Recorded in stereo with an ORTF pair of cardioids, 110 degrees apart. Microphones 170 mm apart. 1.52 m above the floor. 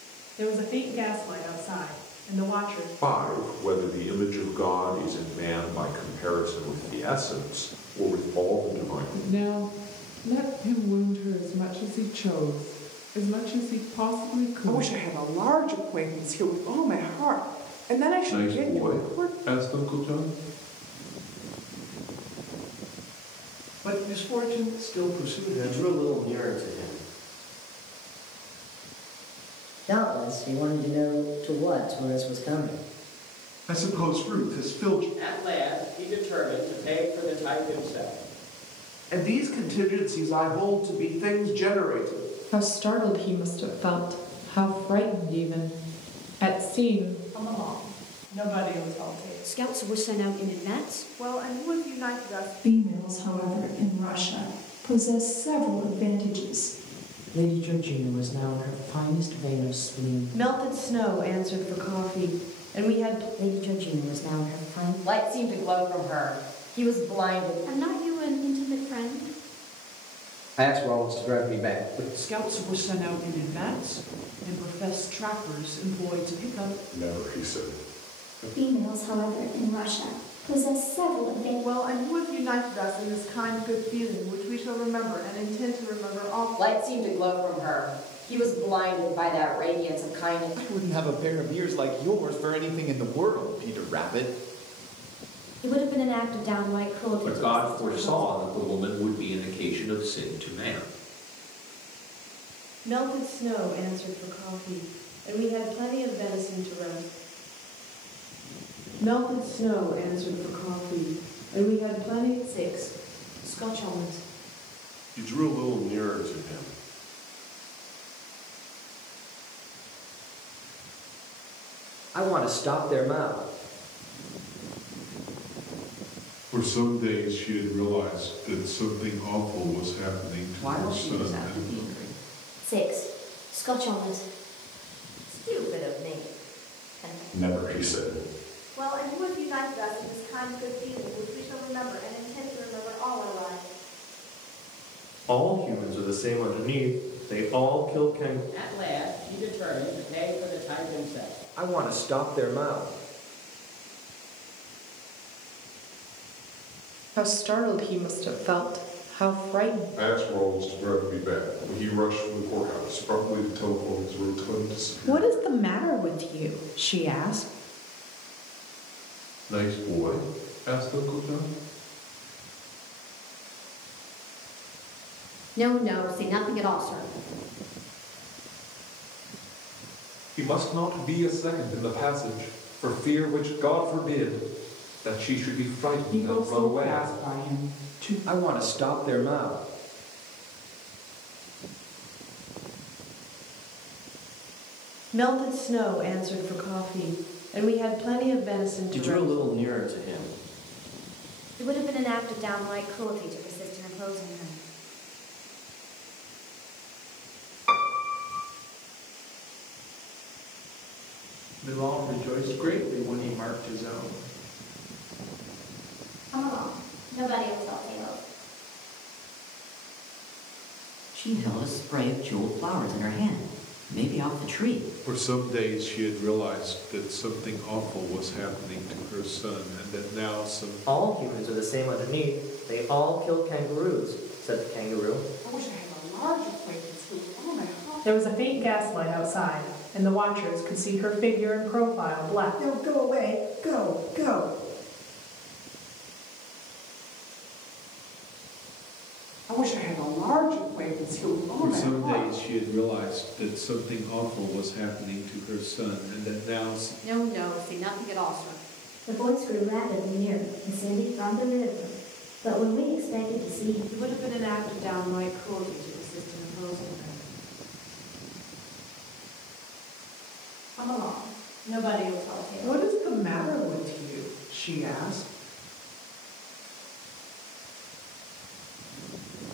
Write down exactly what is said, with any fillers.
There was a faint gaslight outside, and the watcher... five. Whether the image of God is in man by comparison with the essence, or with all the divine. Now, let him wound her as much as he chose, as much as he possibly could. I wish I had a large acquaintance here with all my heart, and then I should nice get boy, you. Asked Uncle John. But misfortune still pursued him. He drew a little nearer to him. Doubtless, he wanted to know to what Torres was coming. I suppose Ruth has filled you. At last, he determined to pay for the type himself. And these contingencies I hold to be things generated. How startled he must have felt, how frightened even, at seeing... From the mom. Nobody was helping. Scouts were sent out in advance. Well, and who have united us? Females, however, in Russia, possess several advantages. Lady Georgina was now in her finest vein of spleen. Melted snow answered for coffee, and we had... Lady Georgina was now in her fine... Light seemed to glow from her. He was blinded. And not you an intimate friend? I asked Rollins to drive me back. But scouts were sent out in advance, and professed trackers employed to pick up... Never, he said. Females, however, in Russia, possess several advantages. Well, and who have united us in this kind, good feeling, which we shall remember and intend to remember often. Light seemed to glow from her. He was blinded by that radiance of kindness. I wouldn't have a pair of ears like yours for anything in the world, Peter Rabbit. It would have been an act of downright cruelty. But God foresaw that the woman would be an occasion of sin to man. Melted snow answered for coffee, and we had plenty of venison to roast. Melted snow answered for coffee, and we had plenty of six. Scotch almonds. You drew a little nearer to him. I want to stop their mouth. For some days she had realized that something awful was happening to Why her son. Was after the Six. Scotch almonds. Stupid of me. Never, he said. Well, and who have united us in this kind, good feeling, which we shall remember and intend to remember all our lives? All humans are the same underneath. They all kill King. At last, he determined to pay for the type himself. I want to stop their mouth. How startled he must have felt. How frightened. I asked Rollins to drive me back. When he rushed from the courthouse, promptly to telephone his rotund. What is the matter with you? She asked. Nice boy, asked Uncle John. No, no, say nothing at all, sir. He must not be a second in the passage, for fear which God forbid, that she should be frightened he and run so away. Fast by him. To I want to stop their mouth. Melted snow answered for coffee, and we had plenty of venison to roast. You drew a little nearer to him. It would have been an act of downright cruelty to persist in opposing him. Milan rejoiced greatly when he marked his own. Come along. Nobody will tell Halo. She held a spray of jeweled flowers in her hand, maybe off the tree. For some days she had realized that something awful was happening to her son, and that now some... All humans are the same underneath. They all kill kangaroos, said the kangaroo. I wish I had a large acquaintance with all my heart. There was a faint gaslight outside, and the watchers could see her figure and profile black. No, go away. Go, go. I wish I had a large acquaintance here with all my heart. For some days she had realized that something awful was happening to her son, and that now... No, no, say nothing at all, sir. The voice grew rapidly nearer, descending from the river. But when we expected to see him, it would have been an act of downright cruelty to persist in opposing her. Come along. Nobody will tell you. What is the matter with you? She asked.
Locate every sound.
0.4 s a woman speaking: 70° left, 0.9 m
3.0 s a man speaking: 15° left, 0.8 m
9.1 s a woman speaking: 60° left, 0.5 m
14.7 s a woman speaking: 55° right, 0.5 m
18.3 s a man speaking: 50° left, 0.9 m
23.8 s a man speaking: 55° left, 1.2 m
25.6 s a man speaking: 65° left, 1.6 m
29.9 s a man speaking: 55° left, 1.0 m
33.7 s a man speaking: 10° left, 1.2 m
35.2 s a man speaking: 50° left, 1.8 m
39.1 s a woman speaking: 45° left, 1.2 m
42.5 s a woman speaking: 35° left, 0.6 m
47.3 s a woman speaking: 25° left, 1.5 m
49.4 s a woman speaking: 60° left, 0.5 m
51.2 s a woman speaking: 10° left, 0.5 m
52.6 s a woman speaking: 60° left, 1.1 m
57.3 s a woman speaking: 30° left, 1.0 m
60.3 s a woman speaking: straight ahead, 0.9 m
63.4 s a woman speaking: 55° left, 0.6 m
65.0 s a woman speaking: 10° left, 1.1 m
67.7 s a woman speaking: 5° right, 0.6 m
70.6 s a man speaking: 5° left, 0.5 m
72.1 s a woman speaking: 10° right, 0.8 m
76.9 s a man speaking: 65° left, 1.9 m
78.6 s a woman speaking: 50° left, 1.6 m
81.6 s a woman speaking: 5° left, 1.0 m
86.6 s a woman speaking: 25° left, 1.6 m
90.6 s a man speaking: 30° right, 0.5 m
95.6 s a woman speaking: 30° left, 0.8 m
97.2 s a man speaking: 35° left, 1.0 m
102.8 s a woman speaking: 40° right, 0.6 m
109.0 s a woman speaking: 25° left, 0.7 m
112.4 s a woman speaking: 55° left, 1.4 m
115.2 s a man speaking: 5° left, 0.8 m
122.1 s a man speaking: 5° right, 0.6 m
126.5 s a man speaking: 50° left, 1.3 m
130.6 s a man speaking: 10° right, 0.9 m
132.6 s a woman speaking: 70° left, 1.1 m
135.3 s a woman speaking: 10° left, 0.9 m
137.3 s a man speaking: 50° left, 1.6 m
138.8 s a woman speaking: 50° left, 1.9 m
145.3 s a man speaking: 50° left, 1.2 m
148.5 s a man speaking: 55° left, 0.7 m
151.6 s a man speaking: 15° right, 0.6 m
157.2 s a woman speaking: 55° right, 0.6 m
160.0 s a man speaking: 65° left, 1.6 m
165.1 s a woman speaking: 35° left, 0.5 m
169.5 s a man speaking: 65° left, 1.4 m
175.6 s a woman speaking: 60° left, 0.8 m
180.4 s a man speaking: 70° left, 1.6 m
186.1 s a woman speaking: 50° left, 1.0 m
188.3 s a man speaking: 50° right, 0.7 m
195.1 s a woman speaking: 5° left, 1.0 m
198.9 s a man speaking: 55° left, 0.6 m
201.6 s a woman speaking: straight ahead, 0.8 m
207.7 s a piano: straight ahead, 1.0 m
211.6 s a man speaking: 10° left, 1.1 m
216.3 s a woman speaking: 50° left, 1.8 m
221.2 s a man speaking: 40° left, 0.8 m
225.1 s a man speaking: straight ahead, 0.6 m
230.9 s a man speaking: 20° left, 0.8 m
235.4 s a woman speaking: 50° left, 1.6 m
238.1 s a woman speaking: 15° left, 1.1 m
242.6 s a man speaking: 45° left, 1.2 m
249.5 s a woman speaking: 60° left, 1.9 m
251.6 s a man speaking: 55° left, 0.8 m
257.0 s a woman speaking: 55° right, 0.6 m
259.1 s a woman speaking: 30° left, 1.3 m
263.9 s a woman speaking: 45° left, 1.8 m
270.8 s a woman speaking: 40° left, 1.5 m
272.6 s a woman speaking: 60° left, 1.5 m